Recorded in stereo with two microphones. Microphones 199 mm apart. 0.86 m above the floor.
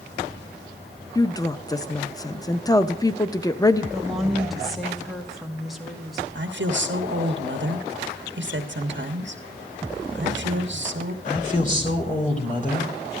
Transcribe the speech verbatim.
You drop this nonsense and tell the people to get ready. Longing to save her from misery. I feel so old, Mother, he said sometimes. I feel so, I feel so old, Mother.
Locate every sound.
1.1 s a woman speaking: 20° left (ahead or behind), 0.6 m
3.9 s a woman speaking: centre (ahead or behind), 1.7 m
6.3 s a woman speaking: 70° right (ahead or behind), 1.2 m
11.2 s a woman speaking: 40° left (ahead or behind), 3 m